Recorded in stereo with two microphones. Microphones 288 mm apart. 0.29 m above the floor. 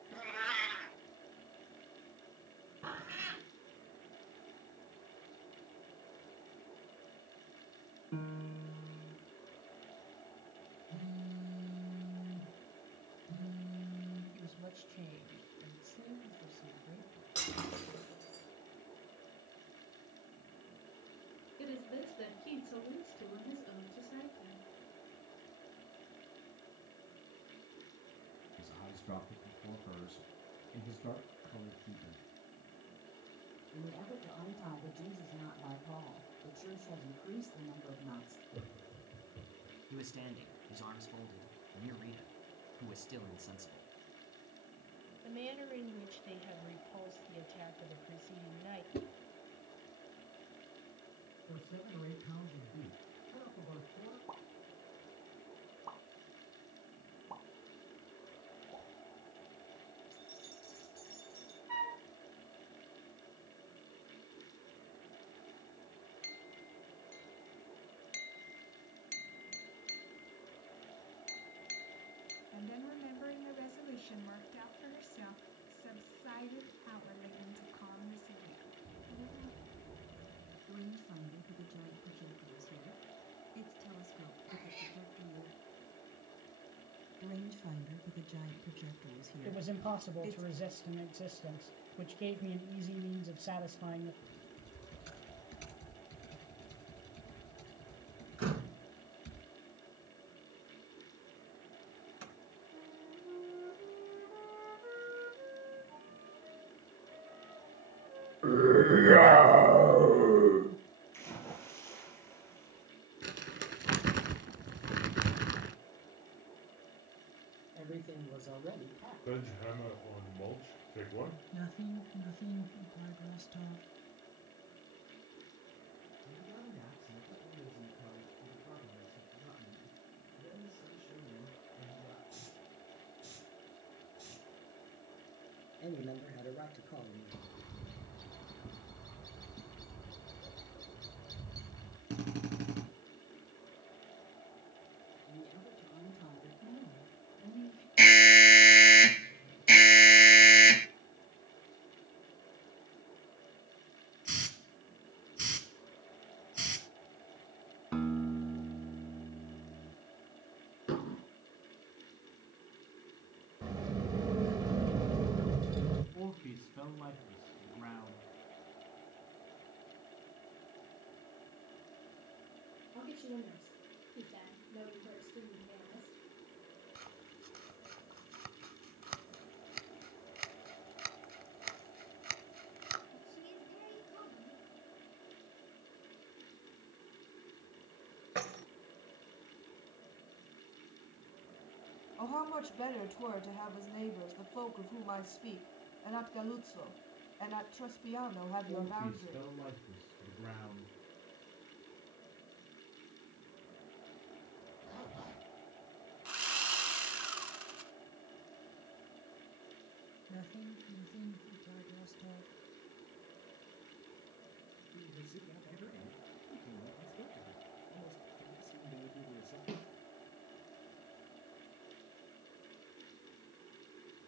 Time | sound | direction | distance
0.1 | a cat meowing | 5° left (ahead or behind) | 1.8 m
2.8 | a cat meowing | 10° right (ahead or behind) | 1.3 m
8.1 | a piano | 55° left (ahead or behind) | 2.5 m
10.9 | a phone buzzing | 55° left (ahead or behind) | 6.5 m
14.3 | a woman speaking | 30° right (ahead or behind) | 2 m
17.4 | breaking glass | 20° left (ahead or behind) | 7 m
21.6 | a woman speaking | 55° left (ahead or behind) | 6 m
28.6 | a man speaking | 35° left (ahead or behind) | 2 m
33.7 | a woman speaking | 5° left (ahead or behind) | 9.5 m
38.5 | laughter | 5° right (ahead or behind) | 6 m
39.9 | a man speaking | 60° right (ahead or behind) | 2.5 m
45.2 | a woman speaking | 25° right (ahead or behind) | 1.5 m
48.9 | a whoosh | 30° left (ahead or behind) | 1.0 m
51.5 | a man speaking | 60° left (ahead or behind) | 4.5 m
54.3 | a pop | 10° right (ahead or behind) | 2 m
60.1 | keys jangling | 30° left (ahead or behind) | 8 m
61.7 | a flute | 5° right (ahead or behind) | 8.5 m
66.2 | a clink | 45° left (ahead or behind) | 0.8 m
72.5 | a woman speaking | 55° left (ahead or behind) | 2 m
78.8 | a child speaking | 35° right (ahead or behind) | 1.8 m
80.7 | a woman speaking | 55° right (ahead or behind) | 2.5 m
84.5 | a cat meowing | 85° right | 2 m
87.2 | a woman speaking | 30° right (ahead or behind) | 1.9 m
89.5 | a man speaking | 25° right (ahead or behind) | 1.2 m
94.2 | typing on a keyboard | 75° left (ahead or behind) | 5 m
98.4 | a door slam | 50° right (ahead or behind) | 3 m
102.7 | a flute | 10° right (ahead or behind) | 8 m
108.4 | a scream | 30° right (ahead or behind) | 1.3 m
111.1 | a splash | 10° left (ahead or behind) | 4 m
113.2 | crumpling | 35° right (ahead or behind) | 0.9 m
117.8 | a man speaking | 10° right (ahead or behind) | 7 m
119.3 | hammering | 40° left (ahead or behind) | 5.5 m
121.5 | a woman speaking | 45° left (ahead or behind) | 1.7 m
126.2 | a man speaking | 5° right (ahead or behind) | 5.5 m
132.3 | a hiss | 35° left (ahead or behind) | 7 m
135.8 | a man speaking | 35° left (ahead or behind) | 4 m
137.3 | a bird | 10° left (ahead or behind) | 1.9 m
142.1 | a drill | 40° right (ahead or behind) | 3 m
145.3 | a woman speaking | 20° left (ahead or behind) | 4.5 m
146.6 | a woman speaking | 25° left (ahead or behind) | 8 m
148.0 | an alarm | 30° left (ahead or behind) | 0.9 m
154.2 | a hiss | 45° left (ahead or behind) | 1.3 m
157.9 | a guitar | 5° left (ahead or behind) | 1.2 m
160.9 | dishes clattering | 55° left (ahead or behind) | 1.8 m
163.6 | a sliding door | 15° right (ahead or behind) | 1.4 m
166.1 | a man speaking | 5° left (ahead or behind) | 2.5 m
172.9 | a woman speaking | 15° right (ahead or behind) | 5.5 m
176.9 | scissors | 30° right (ahead or behind) | 0.8 m
183.1 | a woman speaking | 55° left (ahead or behind) | 5.5 m
188.3 | keys jangling | 35° right (ahead or behind) | 0.7 m
192.2 | a woman speaking | 20° left (ahead or behind) | 2.5 m
198.7 | a man speaking | 5° right (ahead or behind) | 4.5 m
204.6 | a zipper | centre (ahead or behind) | 10 m
206.2 | sawing | 65° left (ahead or behind) | 1.1 m
210.3 | a woman speaking | 30° left (ahead or behind) | 1.3 m
214.9 | a man speaking | 30° left (ahead or behind) | 4 m
219.7 | a snare drum | 25° left (ahead or behind) | 7.5 m